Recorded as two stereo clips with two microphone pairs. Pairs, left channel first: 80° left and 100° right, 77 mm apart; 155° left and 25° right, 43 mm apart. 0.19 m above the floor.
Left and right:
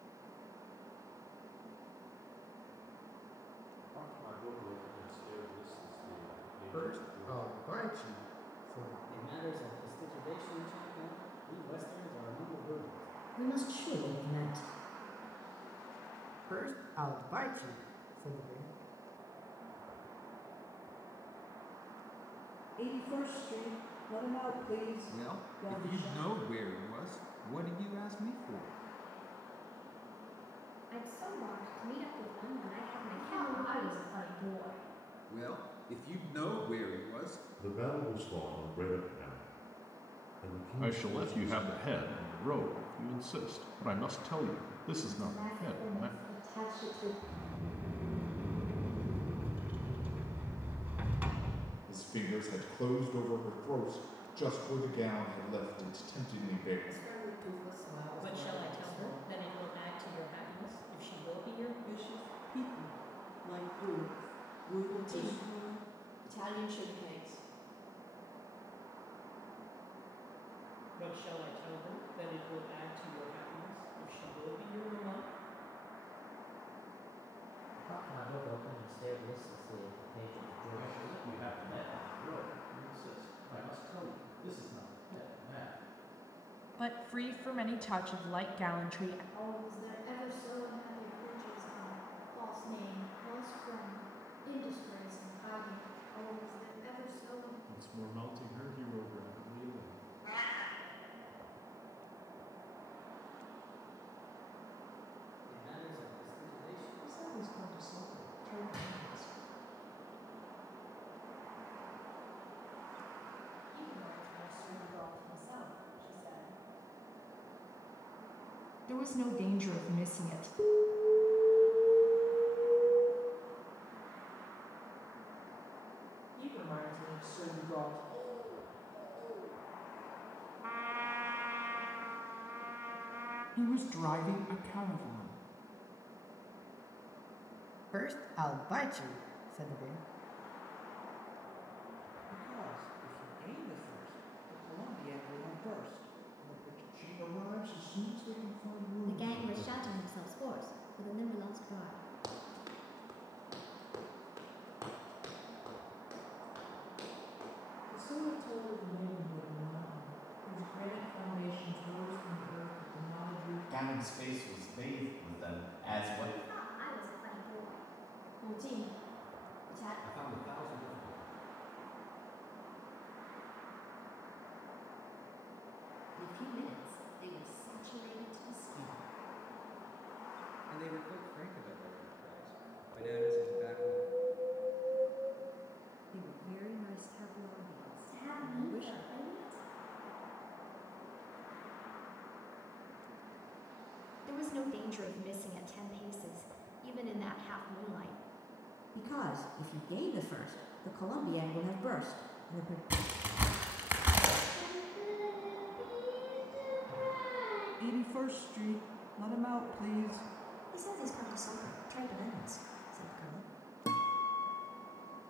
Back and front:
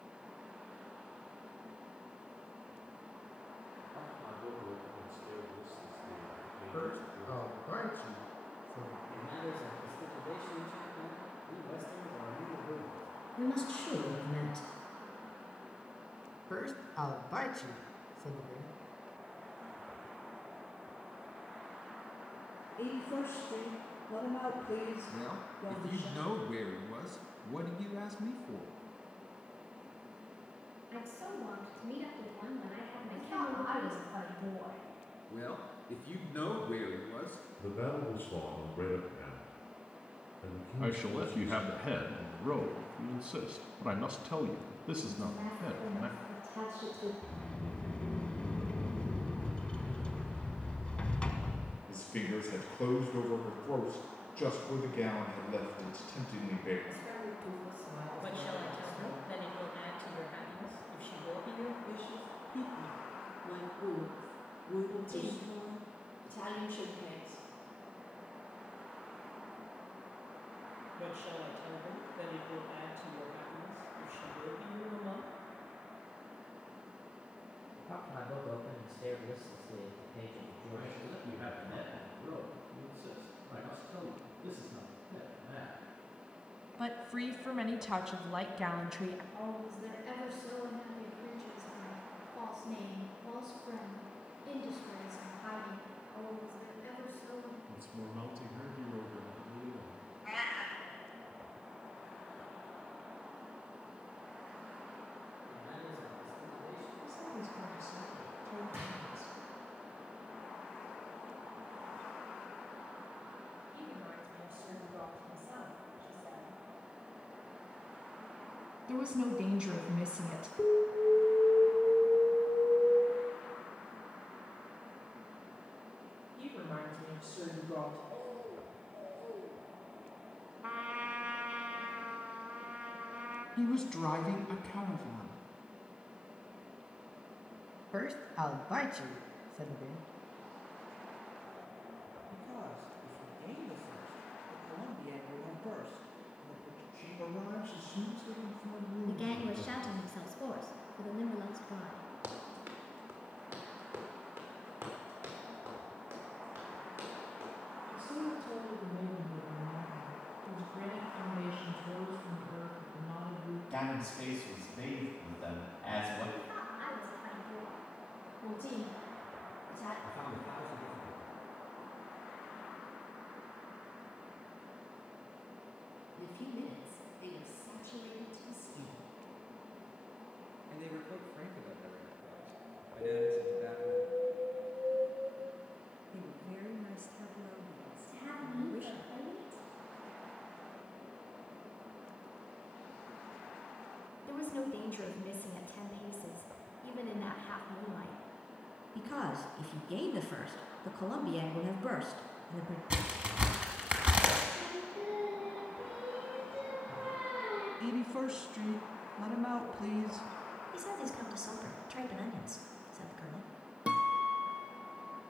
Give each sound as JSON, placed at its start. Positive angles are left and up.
{"t": 3.8, "sound": "a man speaking", "azimuth_deg": -40, "distance_m": 4.5}
{"t": 6.7, "sound": "a man speaking", "azimuth_deg": 130, "distance_m": 2.5}
{"t": 9.1, "sound": "a man speaking", "azimuth_deg": 95, "distance_m": 5.5}
{"t": 13.4, "sound": "a woman speaking", "azimuth_deg": 75, "distance_m": 3.0}
{"t": 16.5, "sound": "a man speaking", "azimuth_deg": -135, "distance_m": 1.2}
{"t": 22.8, "sound": "a woman speaking", "azimuth_deg": 135, "distance_m": 4.5}
{"t": 25.1, "sound": "a man speaking", "azimuth_deg": 50, "distance_m": 1.1}
{"t": 30.9, "sound": "a woman speaking", "azimuth_deg": -30, "distance_m": 4.0}
{"t": 33.2, "sound": "a woman speaking", "azimuth_deg": -25, "distance_m": 5.5}
{"t": 35.3, "sound": "a man speaking", "azimuth_deg": 115, "distance_m": 2.0}
{"t": 37.6, "sound": "a man speaking", "azimuth_deg": 120, "distance_m": 3.0}
{"t": 40.8, "sound": "a man speaking", "azimuth_deg": -30, "distance_m": 1.2}
{"t": 45.1, "sound": "a woman speaking", "azimuth_deg": -20, "distance_m": 6.5}
{"t": 47.2, "sound": "a sliding door", "azimuth_deg": -160, "distance_m": 1.1}
{"t": 51.9, "sound": "a man speaking", "azimuth_deg": 90, "distance_m": 3.5}
{"t": 56.9, "sound": "a man speaking", "azimuth_deg": -55, "distance_m": 4.0}
{"t": 58.2, "sound": "a woman speaking", "azimuth_deg": 95, "distance_m": 3.0}
{"t": 61.9, "sound": "a woman speaking", "azimuth_deg": 115, "distance_m": 1.9}
{"t": 64.9, "sound": "a woman speaking", "azimuth_deg": 100, "distance_m": 5.0}
{"t": 71.0, "sound": "a woman speaking", "azimuth_deg": -30, "distance_m": 4.0}
{"t": 77.8, "sound": "a man speaking", "azimuth_deg": 55, "distance_m": 3.0}
{"t": 80.7, "sound": "a man speaking", "azimuth_deg": -60, "distance_m": 7.0}
{"t": 86.8, "sound": "a woman speaking", "azimuth_deg": 30, "distance_m": 1.0}
{"t": 89.3, "sound": "a woman speaking", "azimuth_deg": 55, "distance_m": 3.5}
{"t": 96.1, "sound": "a woman speaking", "azimuth_deg": 125, "distance_m": 3.5}
{"t": 97.7, "sound": "a man speaking", "azimuth_deg": -30, "distance_m": 2.0}
{"t": 100.2, "sound": "a cat meowing", "azimuth_deg": 55, "distance_m": 1.4}
{"t": 105.5, "sound": "a man speaking", "azimuth_deg": -10, "distance_m": 7.0}
{"t": 107.0, "sound": "a woman speaking", "azimuth_deg": -20, "distance_m": 6.5}
{"t": 108.7, "sound": "a drawer", "azimuth_deg": -15, "distance_m": 5.5}
{"t": 113.7, "sound": "a woman speaking", "azimuth_deg": -45, "distance_m": 5.0}
{"t": 118.9, "sound": "a woman speaking", "azimuth_deg": 20, "distance_m": 2.0}
{"t": 120.6, "sound": "an alarm", "azimuth_deg": 165, "distance_m": 1.5}
{"t": 126.4, "sound": "a woman speaking", "azimuth_deg": 50, "distance_m": 5.0}
{"t": 128.1, "sound": "a bird", "azimuth_deg": 0, "distance_m": 2.0}
{"t": 130.6, "sound": "a trumpet", "azimuth_deg": -55, "distance_m": 0.8}
{"t": 133.6, "sound": "a woman speaking", "azimuth_deg": 90, "distance_m": 1.7}
{"t": 137.9, "sound": "a man speaking", "azimuth_deg": -5, "distance_m": 1.0}
{"t": 142.3, "sound": "a woman speaking", "azimuth_deg": -20, "distance_m": 4.0}
{"t": 146.9, "sound": "a man speaking", "azimuth_deg": 95, "distance_m": 4.5}
{"t": 149.1, "sound": "a woman speaking", "azimuth_deg": 75, "distance_m": 2.5}
{"t": 152.2, "sound": "running footsteps", "azimuth_deg": -60, "distance_m": 2.5}
{"t": 157.9, "sound": "a woman speaking", "azimuth_deg": 30, "distance_m": 4.5}
{"t": 163.7, "sound": "a man speaking", "azimuth_deg": 75, "distance_m": 7.0}
{"t": 166.3, "sound": "a woman speaking", "azimuth_deg": 15, "distance_m": 3.5}
{"t": 168.4, "sound": "a woman speaking", "azimuth_deg": 105, "distance_m": 4.0}
{"t": 170.0, "sound": "a man speaking", "azimuth_deg": 115, "distance_m": 4.0}
{"t": 176.2, "sound": "a woman speaking", "azimuth_deg": 130, "distance_m": 4.5}
{"t": 180.7, "sound": "a man speaking", "azimuth_deg": 0, "distance_m": 3.0}
{"t": 183.0, "sound": "an alarm", "azimuth_deg": -80, "distance_m": 1.3}
{"t": 186.1, "sound": "a woman speaking", "azimuth_deg": -35, "distance_m": 1.9}
{"t": 188.1, "sound": "a woman speaking", "azimuth_deg": -40, "distance_m": 4.0}
{"t": 194.3, "sound": "a woman speaking", "azimuth_deg": 155, "distance_m": 1.4}
{"t": 198.9, "sound": "a woman speaking", "azimuth_deg": 55, "distance_m": 2.0}
{"t": 202.9, "sound": "a crack", "azimuth_deg": -60, "distance_m": 1.3}
{"t": 204.5, "sound": "singing", "azimuth_deg": -10, "distance_m": 4.0}
{"t": 207.8, "sound": "a woman speaking", "azimuth_deg": -75, "distance_m": 1.1}
{"t": 210.7, "sound": "a woman speaking", "azimuth_deg": -80, "distance_m": 1.8}
{"t": 213.9, "sound": "a guitar", "azimuth_deg": 30, "distance_m": 1.0}